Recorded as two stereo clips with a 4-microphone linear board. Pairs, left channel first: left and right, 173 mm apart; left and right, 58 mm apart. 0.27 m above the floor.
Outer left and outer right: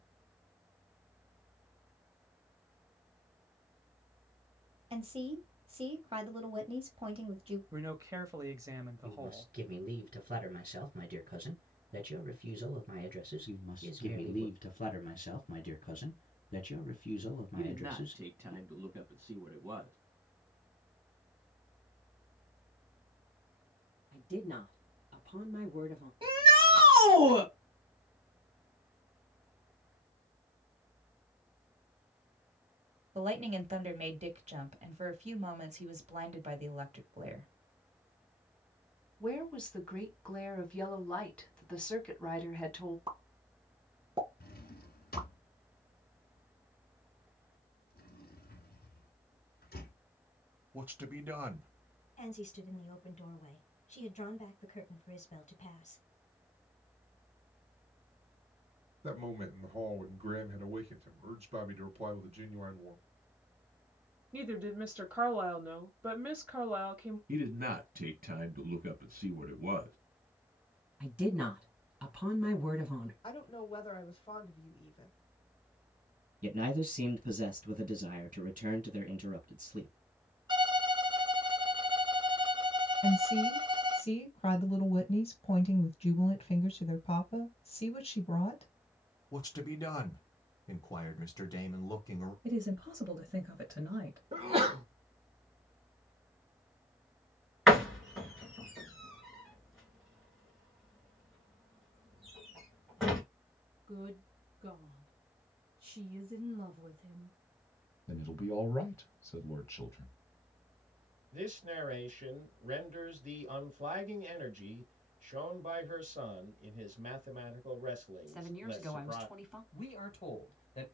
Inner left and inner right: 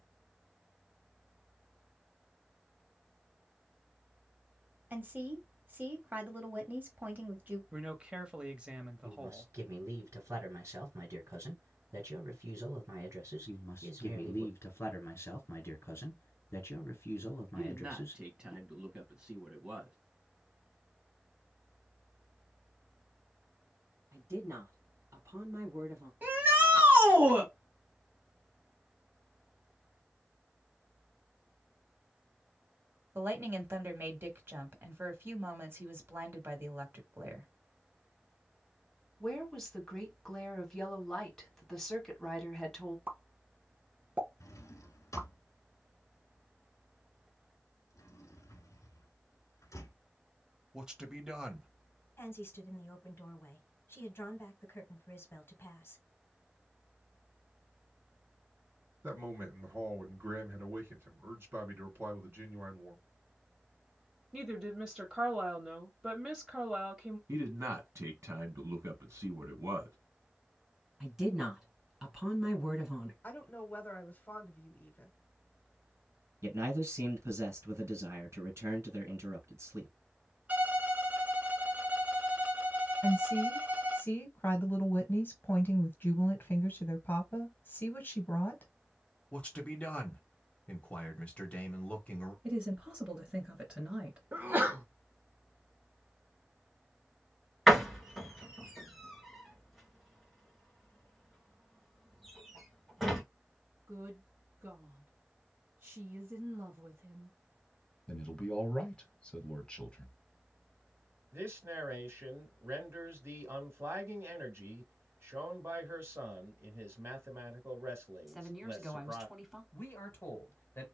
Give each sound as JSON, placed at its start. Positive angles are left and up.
{"t": 4.9, "sound": "a woman speaking", "side_deg": -30, "distance_m": 1.5}
{"t": 7.7, "sound": "a man speaking", "side_deg": -15, "distance_m": 0.9}
{"t": 9.0, "sound": "a man speaking", "side_deg": -50, "distance_m": 2.5}
{"t": 13.5, "sound": "a man speaking", "side_deg": 45, "distance_m": 1.8}
{"t": 17.6, "sound": "a man speaking", "side_deg": -15, "distance_m": 1.8}
{"t": 24.1, "sound": "a woman speaking", "side_deg": -45, "distance_m": 2.0}
{"t": 26.2, "sound": "a shout", "side_deg": -25, "distance_m": 2.0}
{"t": 33.1, "sound": "a woman speaking", "side_deg": -40, "distance_m": 1.4}
{"t": 39.2, "sound": "a woman speaking", "side_deg": 5, "distance_m": 1.9}
{"t": 43.1, "sound": "a pop", "side_deg": -25, "distance_m": 1.1}
{"t": 44.4, "sound": "a drawer", "side_deg": 65, "distance_m": 1.1}
{"t": 50.7, "sound": "a man speaking", "side_deg": -10, "distance_m": 0.9}
{"t": 52.2, "sound": "a woman speaking", "side_deg": 40, "distance_m": 1.9}
{"t": 59.0, "sound": "a man speaking", "side_deg": -40, "distance_m": 2.5}
{"t": 64.3, "sound": "a woman speaking", "side_deg": -10, "distance_m": 1.0}
{"t": 67.3, "sound": "a man speaking", "side_deg": -55, "distance_m": 1.9}
{"t": 71.0, "sound": "a woman speaking", "side_deg": -5, "distance_m": 3.0}
{"t": 73.2, "sound": "a woman speaking", "side_deg": 30, "distance_m": 1.0}
{"t": 76.4, "sound": "a man speaking", "side_deg": -50, "distance_m": 2.5}
{"t": 80.5, "sound": "a violin", "side_deg": -25, "distance_m": 0.6}
{"t": 83.0, "sound": "a woman speaking", "side_deg": 35, "distance_m": 1.2}
{"t": 89.3, "sound": "a man speaking", "side_deg": 20, "distance_m": 1.2}
{"t": 92.4, "sound": "a woman speaking", "side_deg": -15, "distance_m": 2.5}
{"t": 94.3, "sound": "a sneeze", "side_deg": -35, "distance_m": 1.3}
{"t": 97.7, "sound": "a door slam", "side_deg": 0, "distance_m": 2.0}
{"t": 103.9, "sound": "a woman speaking", "side_deg": -30, "distance_m": 1.1}
{"t": 108.1, "sound": "a man speaking", "side_deg": 15, "distance_m": 1.3}
{"t": 111.3, "sound": "a man speaking", "side_deg": -45, "distance_m": 1.4}
{"t": 118.3, "sound": "a woman speaking", "side_deg": -5, "distance_m": 1.5}
{"t": 119.7, "sound": "a man speaking", "side_deg": 35, "distance_m": 1.9}